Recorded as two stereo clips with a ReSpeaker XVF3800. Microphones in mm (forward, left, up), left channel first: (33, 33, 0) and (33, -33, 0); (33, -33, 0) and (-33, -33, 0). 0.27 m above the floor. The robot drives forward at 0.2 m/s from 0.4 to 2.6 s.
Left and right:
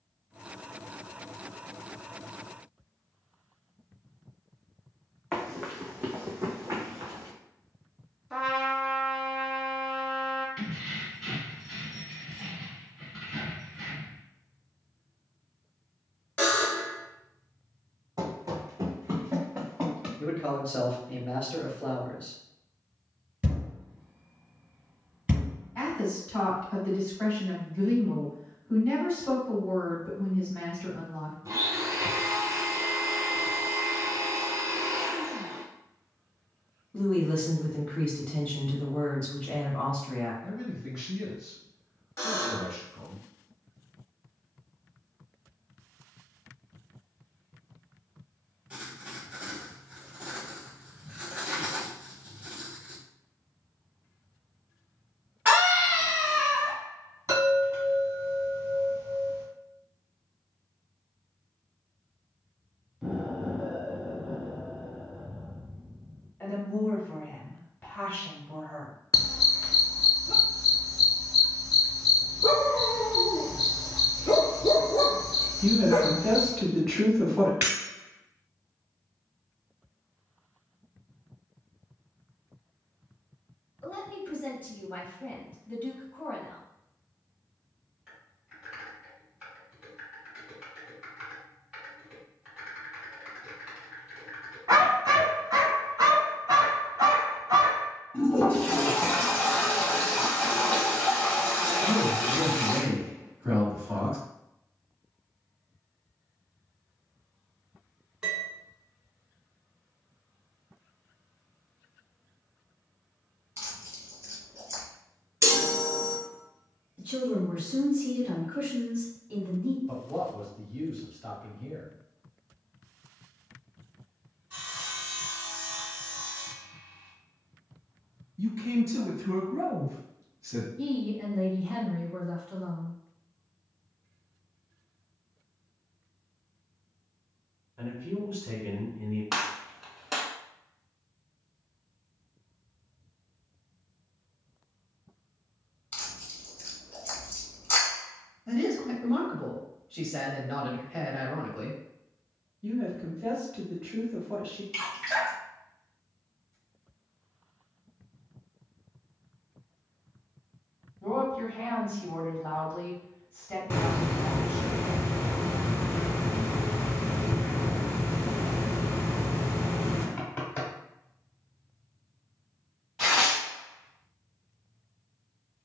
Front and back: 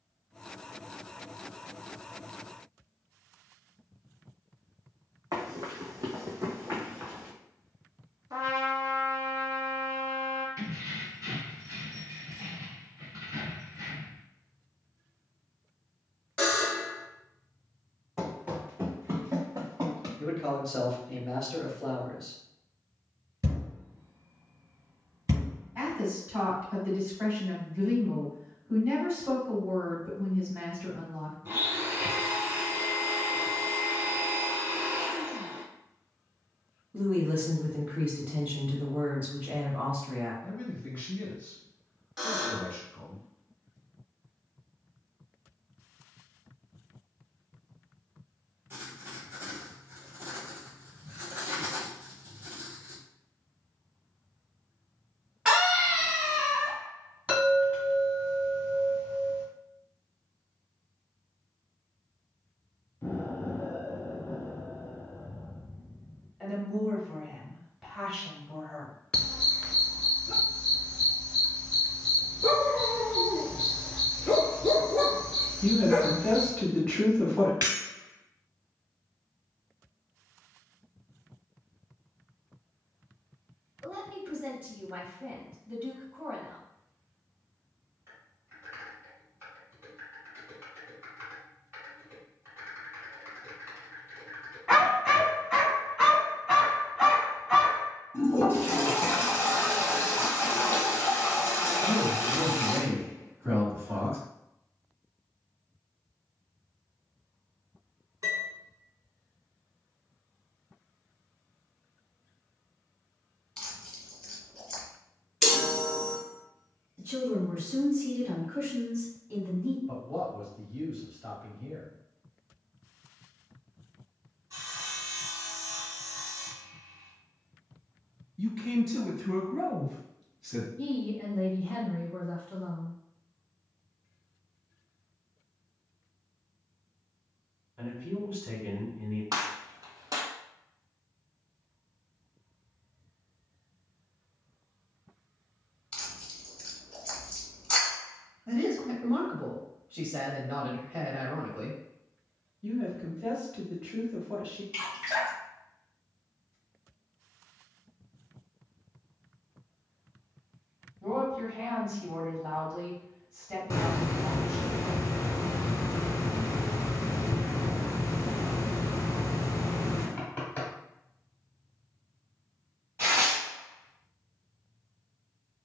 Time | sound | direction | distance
5.3 | running footsteps | 175° left | 0.9 m
8.3 | a trumpet | 175° right | 1.0 m
10.6 | keys jangling | straight behind | 1.2 m
16.4 | a buzzer | 55° left | 1.1 m
18.2 | running footsteps | 95° right | 0.8 m
20.2 | a man speaking | 70° left | 0.9 m
23.4 | a thud | 160° right | 1.8 m
25.8 | a woman speaking | 145° left | 1.8 m
31.4 | a blender | 125° right | 0.6 m
36.9 | a woman speaking | 145° left | 1.0 m
40.4 | a man speaking | 5° right | 1.1 m
42.2 | a buzzer | 100° left | 1.2 m
48.7 | writing | 150° right | 1.0 m
55.5 | a scream | 120° right | 1.2 m
57.3 | a chime | 115° right | 1.7 m
63.0 | an explosion | 10° right | 0.8 m
66.4 | a woman speaking | 90° left | 1.3 m
69.1 | a dog barking | 75° left | 0.7 m
75.6 | a woman speaking | 25° left | 1.3 m
77.6 | breaking glass | 150° right | 1.5 m
83.8 | a woman speaking | 130° left | 1.1 m
88.1 | typing on a keyboard | 165° right | 2.0 m
94.7 | a dog barking | 95° right | 1.1 m
98.1 | a toilet flushing | 35° left | 1.1 m
101.8 | a man speaking | 150° right | 1.4 m
108.2 | a piano | 165° right | 1.7 m
113.6 | tearing paper | 80° right | 1.0 m
115.4 | a chime | 95° right | 1.4 m
117.0 | a woman speaking | 150° right | 1.8 m
119.9 | a man speaking | 155° left | 1.7 m
124.5 | sawing | 150° right | 1.7 m
128.4 | a man speaking | 100° right | 1.7 m
130.8 | a woman speaking | 25° right | 0.9 m
137.8 | a man speaking | 135° right | 1.5 m
139.3 | a gunshot | straight behind | 0.6 m
145.9 | tearing paper | 60° left | 0.8 m
148.5 | a man speaking | 165° left | 1.1 m
152.6 | a woman speaking | 135° right | 1.3 m
154.7 | dripping | 165° left | 1.6 m
161.0 | a woman speaking | 130° left | 1.8 m
163.7 | a hiss | 35° left | 0.6 m
170.2 | knocking | 45° left | 0.8 m
173.0 | tearing paper | straight behind | 1.8 m